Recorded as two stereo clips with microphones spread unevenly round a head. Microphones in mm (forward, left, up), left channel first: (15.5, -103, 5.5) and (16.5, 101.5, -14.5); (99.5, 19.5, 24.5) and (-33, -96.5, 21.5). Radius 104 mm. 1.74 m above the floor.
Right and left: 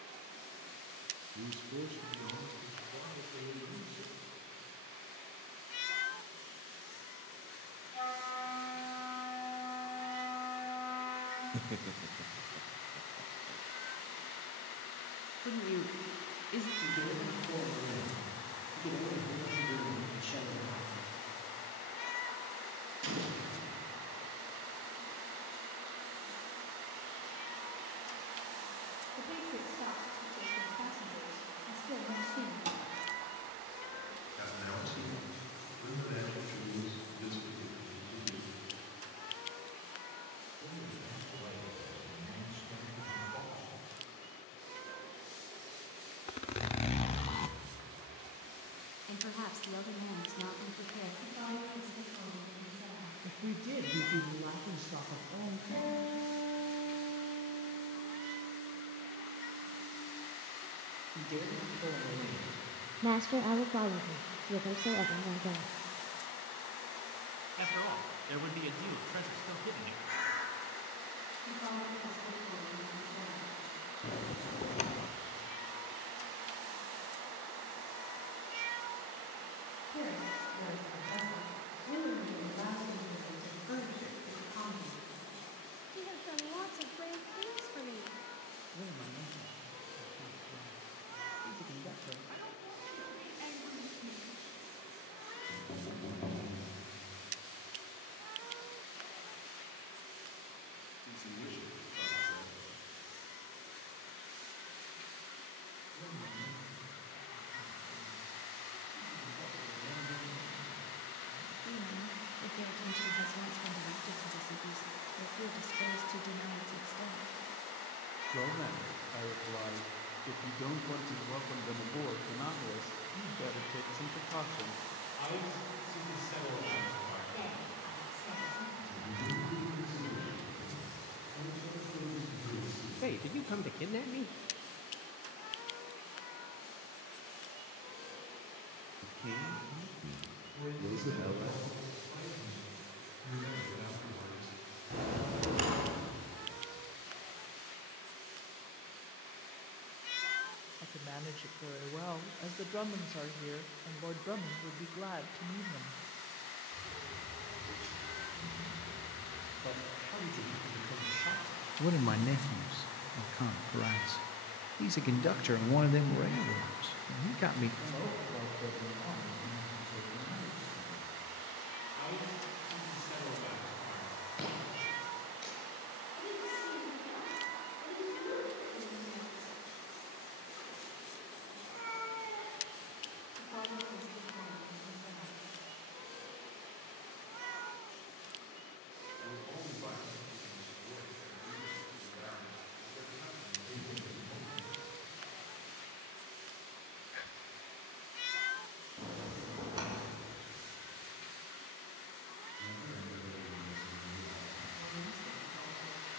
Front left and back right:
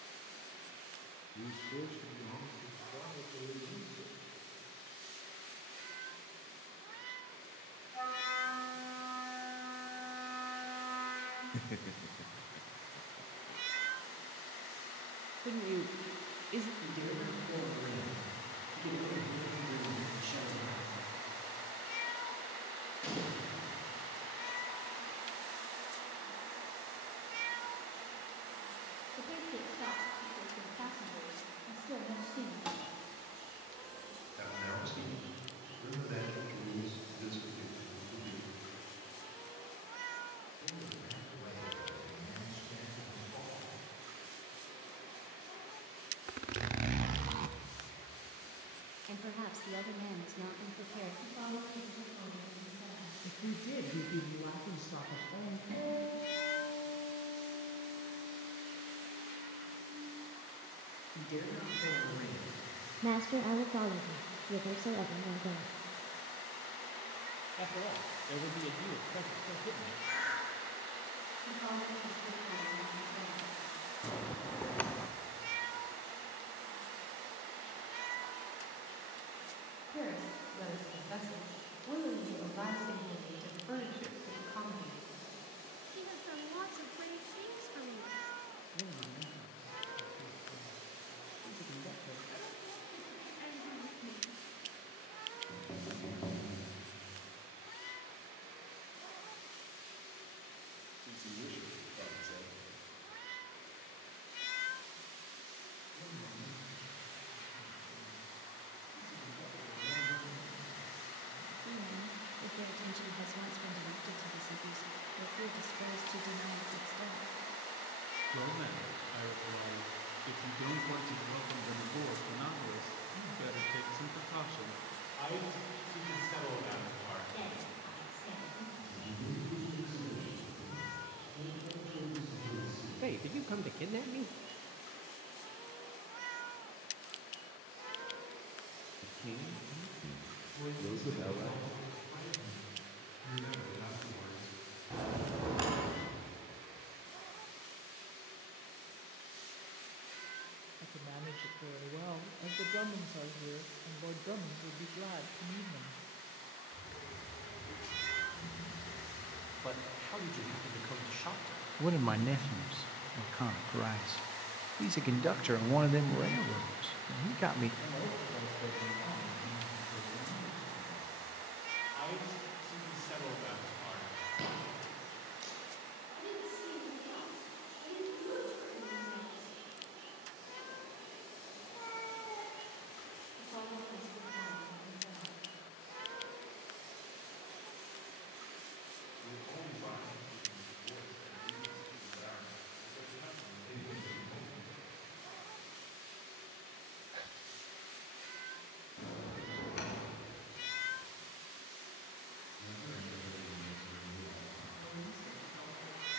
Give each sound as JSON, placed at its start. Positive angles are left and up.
{"t": 1.4, "sound": "a man speaking", "azimuth_deg": 80, "distance_m": 0.9}
{"t": 7.9, "sound": "a flute", "azimuth_deg": -30, "distance_m": 4.0}
{"t": 11.5, "sound": "laughter", "azimuth_deg": 30, "distance_m": 0.7}
{"t": 15.4, "sound": "a woman speaking", "azimuth_deg": -85, "distance_m": 0.9}
{"t": 16.8, "sound": "a man speaking", "azimuth_deg": -155, "distance_m": 3.0}
{"t": 23.0, "sound": "an explosion", "azimuth_deg": 125, "distance_m": 2.5}
{"t": 29.2, "sound": "a woman speaking", "azimuth_deg": 150, "distance_m": 2.5}
{"t": 32.6, "sound": "a thud", "azimuth_deg": 135, "distance_m": 1.4}
{"t": 34.4, "sound": "a man speaking", "azimuth_deg": -115, "distance_m": 4.5}
{"t": 40.6, "sound": "a man speaking", "azimuth_deg": 10, "distance_m": 6.5}
{"t": 46.3, "sound": "a zipper", "azimuth_deg": -130, "distance_m": 0.5}
{"t": 49.1, "sound": "a woman speaking", "azimuth_deg": -95, "distance_m": 1.6}
{"t": 51.2, "sound": "a woman speaking", "azimuth_deg": 160, "distance_m": 4.0}
{"t": 53.2, "sound": "a woman speaking", "azimuth_deg": 60, "distance_m": 1.1}
{"t": 55.7, "sound": "a guitar", "azimuth_deg": -145, "distance_m": 7.0}
{"t": 61.1, "sound": "a man speaking", "azimuth_deg": 30, "distance_m": 2.5}
{"t": 63.0, "sound": "a woman speaking", "azimuth_deg": 160, "distance_m": 0.5}
{"t": 67.6, "sound": "a man speaking", "azimuth_deg": 105, "distance_m": 1.1}
{"t": 70.0, "sound": "a bird", "azimuth_deg": -50, "distance_m": 4.5}
{"t": 71.5, "sound": "a woman speaking", "azimuth_deg": -135, "distance_m": 5.5}
{"t": 74.0, "sound": "a bell", "azimuth_deg": -40, "distance_m": 0.7}
{"t": 79.9, "sound": "a woman speaking", "azimuth_deg": -50, "distance_m": 3.5}
{"t": 85.9, "sound": "a woman speaking", "azimuth_deg": -165, "distance_m": 1.0}
{"t": 88.7, "sound": "a man speaking", "azimuth_deg": -15, "distance_m": 1.4}
{"t": 92.3, "sound": "a woman speaking", "azimuth_deg": 95, "distance_m": 2.0}
{"t": 95.5, "sound": "knocking", "azimuth_deg": -30, "distance_m": 4.0}
{"t": 101.0, "sound": "a man speaking", "azimuth_deg": -85, "distance_m": 3.0}
{"t": 105.9, "sound": "a man speaking", "azimuth_deg": -10, "distance_m": 5.0}
{"t": 111.7, "sound": "a woman speaking", "azimuth_deg": -120, "distance_m": 1.1}
{"t": 118.3, "sound": "a man speaking", "azimuth_deg": -165, "distance_m": 1.3}
{"t": 125.2, "sound": "a man speaking", "azimuth_deg": -35, "distance_m": 4.5}
{"t": 127.3, "sound": "a woman speaking", "azimuth_deg": -15, "distance_m": 4.5}
{"t": 128.8, "sound": "a man speaking", "azimuth_deg": -125, "distance_m": 6.0}
{"t": 133.0, "sound": "a man speaking", "azimuth_deg": -115, "distance_m": 0.5}
{"t": 139.0, "sound": "a man speaking", "azimuth_deg": 130, "distance_m": 0.9}
{"t": 140.5, "sound": "a man speaking", "azimuth_deg": 40, "distance_m": 7.0}
{"t": 144.9, "sound": "a bell", "azimuth_deg": 150, "distance_m": 3.0}
{"t": 150.8, "sound": "a woman speaking", "azimuth_deg": -170, "distance_m": 0.6}
{"t": 156.7, "sound": "a bird", "azimuth_deg": 35, "distance_m": 2.0}
{"t": 159.6, "sound": "a man speaking", "azimuth_deg": -45, "distance_m": 1.8}
{"t": 161.8, "sound": "a man speaking", "azimuth_deg": -55, "distance_m": 0.7}
{"t": 167.8, "sound": "a man speaking", "azimuth_deg": -15, "distance_m": 3.0}
{"t": 171.9, "sound": "a man speaking", "azimuth_deg": -45, "distance_m": 4.5}
{"t": 174.4, "sound": "scissors", "azimuth_deg": -175, "distance_m": 8.0}
{"t": 176.2, "sound": "a woman speaking", "azimuth_deg": -145, "distance_m": 6.0}
{"t": 181.6, "sound": "a cat meowing", "azimuth_deg": 110, "distance_m": 2.5}
{"t": 183.4, "sound": "a woman speaking", "azimuth_deg": -15, "distance_m": 6.5}
{"t": 189.2, "sound": "a man speaking", "azimuth_deg": -5, "distance_m": 7.0}
{"t": 193.7, "sound": "laughter", "azimuth_deg": -115, "distance_m": 6.5}
{"t": 197.1, "sound": "whispering", "azimuth_deg": -75, "distance_m": 0.7}
{"t": 199.0, "sound": "a bell", "azimuth_deg": 20, "distance_m": 2.5}
{"t": 202.6, "sound": "a man speaking", "azimuth_deg": 50, "distance_m": 4.0}
{"t": 204.8, "sound": "a man speaking", "azimuth_deg": 65, "distance_m": 2.5}